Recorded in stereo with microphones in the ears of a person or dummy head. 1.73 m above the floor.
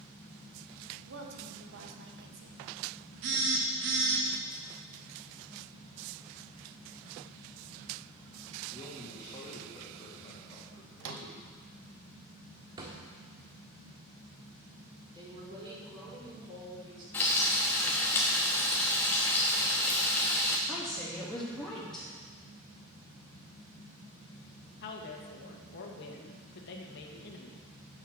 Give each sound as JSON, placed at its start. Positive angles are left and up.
{"t": 1.1, "sound": "a woman speaking", "side_deg": -70, "distance_m": 1.8}
{"t": 3.2, "sound": "a phone buzzing", "side_deg": -55, "distance_m": 1.5}
{"t": 8.7, "sound": "a man speaking", "side_deg": 25, "distance_m": 2.0}
{"t": 11.0, "sound": "a microwave", "side_deg": -70, "distance_m": 1.0}
{"t": 12.8, "sound": "a thud", "side_deg": -25, "distance_m": 1.5}
{"t": 15.2, "sound": "a woman speaking", "side_deg": -30, "distance_m": 5.5}
{"t": 17.1, "sound": "frying", "side_deg": 10, "distance_m": 1.2}
{"t": 20.7, "sound": "a woman speaking", "side_deg": 5, "distance_m": 3.5}
{"t": 24.8, "sound": "a man speaking", "side_deg": 60, "distance_m": 1.9}